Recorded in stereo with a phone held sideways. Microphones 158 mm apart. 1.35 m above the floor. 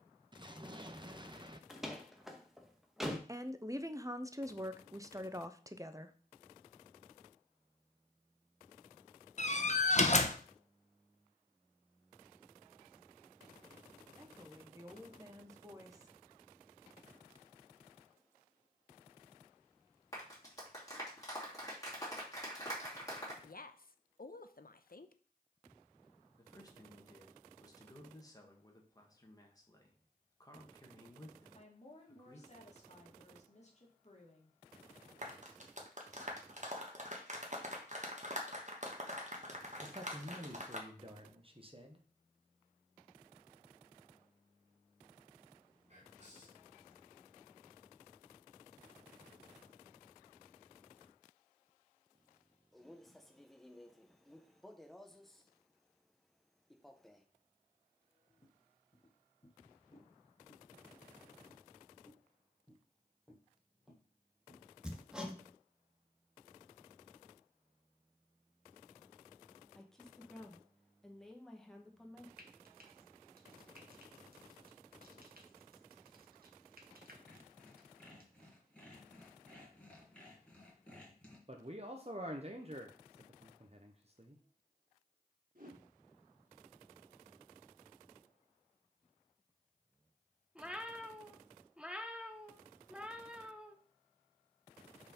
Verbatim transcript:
And leaving Hans to his work, we started off together. Echoing the old man's voice. Yes, all of them, I think. The first thing we did was to go to the cellar where the plaster mass lay, Carl carrying with him. I am more and more satisfied there is mischief brewing. I've got the money for you, darling, she said. O mundo está se dividindo entre poderosos e paupérrimos. I kissed the ground and laying my hand upon my head. But we also are in danger, said the pumpkin head anxiously. Meow, meow, meow.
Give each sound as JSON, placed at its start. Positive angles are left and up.
{"t": 0.3, "sound": "an explosion", "side_deg": -30, "distance_m": 0.6}
{"t": 1.7, "sound": "a door slam", "side_deg": 0, "distance_m": 1.0}
{"t": 3.3, "sound": "a woman speaking", "side_deg": -20, "distance_m": 0.5}
{"t": 9.4, "sound": "a door slam", "side_deg": 50, "distance_m": 0.7}
{"t": 14.2, "sound": "a woman speaking", "side_deg": -20, "distance_m": 1.1}
{"t": 20.1, "sound": "a clap", "side_deg": 25, "distance_m": 2.5}
{"t": 23.4, "sound": "a woman speaking", "side_deg": 65, "distance_m": 0.6}
{"t": 26.4, "sound": "a man speaking", "side_deg": 25, "distance_m": 1.6}
{"t": 31.6, "sound": "a woman speaking", "side_deg": 45, "distance_m": 1.9}
{"t": 35.2, "sound": "a clap", "side_deg": -50, "distance_m": 1.2}
{"t": 39.8, "sound": "a man speaking", "side_deg": -35, "distance_m": 1.1}
{"t": 45.9, "sound": "whispering", "side_deg": -45, "distance_m": 3.5}
{"t": 52.7, "sound": "a man speaking", "side_deg": 0, "distance_m": 0.8}
{"t": 58.3, "sound": "footsteps", "side_deg": 40, "distance_m": 1.7}
{"t": 64.8, "sound": "hammering", "side_deg": -5, "distance_m": 1.2}
{"t": 69.8, "sound": "a woman speaking", "side_deg": 0, "distance_m": 1.4}
{"t": 72.4, "sound": "frying", "side_deg": -70, "distance_m": 1.1}
{"t": 77.3, "sound": "sawing", "side_deg": 10, "distance_m": 2.5}
{"t": 81.5, "sound": "a man speaking", "side_deg": -40, "distance_m": 0.7}
{"t": 85.5, "sound": "a whoosh", "side_deg": -60, "distance_m": 1.4}
{"t": 90.5, "sound": "a cat meowing", "side_deg": -5, "distance_m": 0.8}